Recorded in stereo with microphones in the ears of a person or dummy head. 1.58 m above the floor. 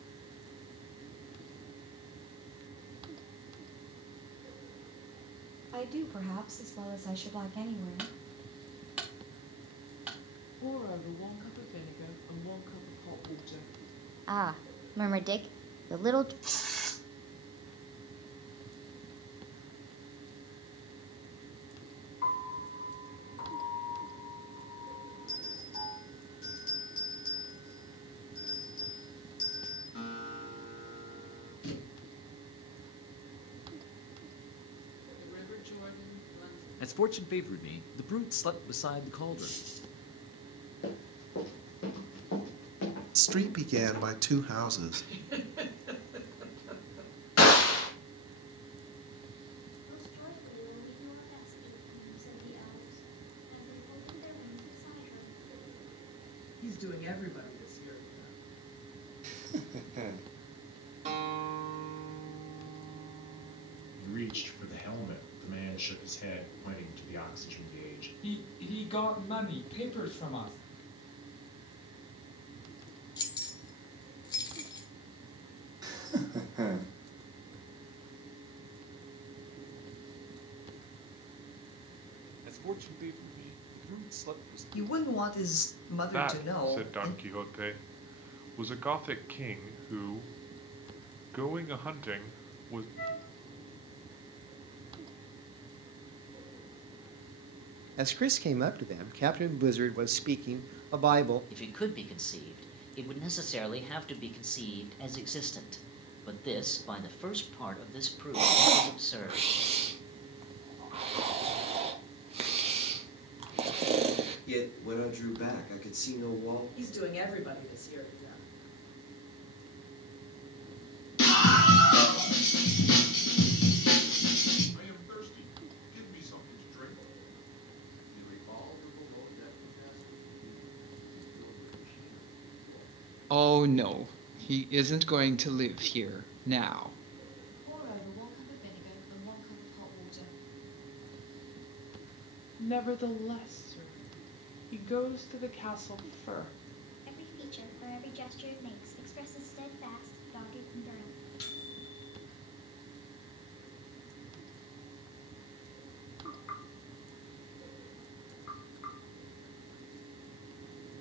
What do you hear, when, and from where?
5.7 s a woman speaking: 20° right (ahead or behind), 1.5 m
8.0 s a clunk: 10° right (ahead or behind), 2 m
10.6 s a woman speaking: 85° left, 0.8 m
14.3 s a woman speaking: 25° right (ahead or behind), 0.5 m
16.4 s tearing paper: centre (ahead or behind), 2 m
22.2 s a piano: 75° left (ahead or behind), 4 m
25.3 s a bell: 75° left (ahead or behind), 4 m
29.9 s a guitar: 65° left (ahead or behind), 4.5 m
31.6 s a thud: 70° left (ahead or behind), 4 m
35.2 s a woman speaking: 65° left (ahead or behind), 5.5 m
36.8 s a man speaking: 70° left (ahead or behind), 0.6 m
39.4 s a dropped coin: 80° left, 6.5 m
40.8 s running footsteps: 55° left (ahead or behind), 3 m; by 44.0 s 70° left (ahead or behind), 6.5 m
43.1 s a man speaking: 85° right, 0.9 m
44.9 s a giggle: 20° right (ahead or behind), 2 m
47.4 s a gunshot: 80° left, 2.5 m
49.9 s a woman speaking: 65° left (ahead or behind), 5.5 m
56.6 s a woman speaking: 60° left (ahead or behind), 6 m
59.2 s laughter: 40° right (ahead or behind), 1.2 m
61.0 s a guitar: 40° right (ahead or behind), 2.5 m
64.0 s a man speaking: 65° left (ahead or behind), 6 m
68.2 s a man speaking: 35° left (ahead or behind), 3 m
73.2 s keys jangling: 20° left (ahead or behind), 0.8 m
75.8 s laughter: 25° right (ahead or behind), 1.6 m
82.4 s a man speaking: 50° right (ahead or behind), 0.9 m
84.7 s a woman speaking: 85° left, 1.4 m
86.1 s a man speaking: 10° right (ahead or behind), 0.8 m
93.0 s a flute: 75° left (ahead or behind), 5 m
98.0 s a man speaking: 50° right (ahead or behind), 0.6 m
101.5 s a man speaking: 5° left (ahead or behind), 1.5 m
108.3 s breathing: 30° right (ahead or behind), 0.9 m
114.5 s a man speaking: 65° left (ahead or behind), 2.5 m
116.8 s a woman speaking: 75° left (ahead or behind), 4 m
121.2 s a scream: 70° left (ahead or behind), 2.5 m
124.7 s a man speaking: 85° left, 3 m
128.1 s a man speaking: 80° left, 6.5 m
133.3 s a woman speaking: 35° right (ahead or behind), 0.5 m
137.7 s a woman speaking: 80° left, 5.5 m
142.6 s a woman speaking: 40° left (ahead or behind), 1.1 m
147.1 s a woman speaking: 40° left (ahead or behind), 1.6 m
151.4 s a microwave: 55° left (ahead or behind), 3 m
156.2 s knocking: 75° left (ahead or behind), 4 m